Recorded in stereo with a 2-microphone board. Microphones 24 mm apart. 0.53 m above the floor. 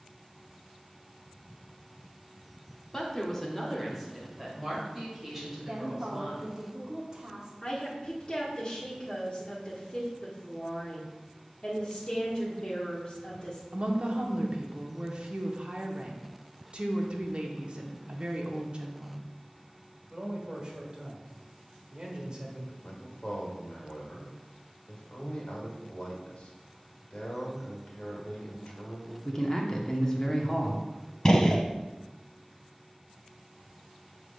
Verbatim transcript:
But there was another incident that marked the occasion to the Then girls' followed the mind. difficult task. I have picked out the shakos of the fifth of line and the standard bearers of this. Among the humbler people were a few of higher rank, two or three ladies and a very old gentleman. But only for a short time. The engines had been. Michael followed him, however, if only out of politeness, down and apparently interminably. We can act it in this very hall.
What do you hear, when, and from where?
2.9 s a woman speaking: 20° left (ahead or behind), 0.9 m; by 6.5 s 15° right (ahead or behind), 3.5 m
5.7 s a woman speaking: 30° right (ahead or behind), 0.9 m
7.6 s a woman speaking: 40° left (ahead or behind), 1.2 m
13.7 s a woman speaking: 40° right (ahead or behind), 0.9 m
20.1 s a man speaking: 30° right (ahead or behind), 1.4 m
22.8 s a man speaking: 55° left (ahead or behind), 1.6 m
29.2 s a man speaking: 25° left (ahead or behind), 1.0 m
31.2 s a gunshot: 25° left (ahead or behind), 0.6 m